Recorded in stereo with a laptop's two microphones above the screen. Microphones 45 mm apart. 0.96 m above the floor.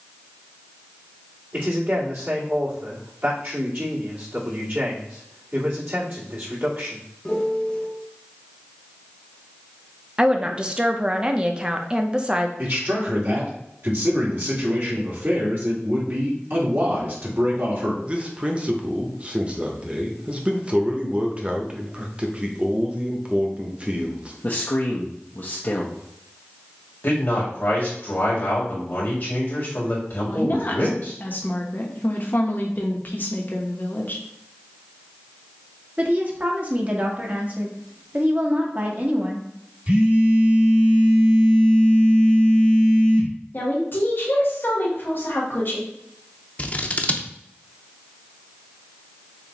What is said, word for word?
It is again the same author, that true genius W. James, who has attempted this reduction. I would not disturb her on any account, and besides... It struck her that, considering the situation of affairs, it would be unwise to break off her... This principle, since that day, has been thoroughly worked out in practically all the important fields. The screen was still. Did not Christ drive out the money changers from the temple with whips? Asked Margaret, who had formerly been the peacemaker of the village. But he has promised me, the doctor answered, that he will not bite anyone. Now indeed, she has so many faults, how could she?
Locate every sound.
1.5 s a man speaking: 50° right (ahead or behind), 2.5 m
7.2 s a piano: 20° left (ahead or behind), 1.1 m
10.2 s a woman speaking: 20° right (ahead or behind), 0.5 m
12.6 s a man speaking: 50° right (ahead or behind), 2 m
18.0 s a man speaking: 25° right (ahead or behind), 0.7 m
24.4 s a man speaking: 50° left (ahead or behind), 0.8 m
27.0 s a man speaking: 50° left (ahead or behind), 2 m
30.2 s a woman speaking: 45° left (ahead or behind), 1.1 m
36.0 s a woman speaking: 35° right (ahead or behind), 1.4 m
39.9 s a phone buzzing: 40° right (ahead or behind), 2.5 m
43.5 s a woman speaking: 50° left (ahead or behind), 1.3 m
46.6 s scissors: 35° left (ahead or behind), 0.6 m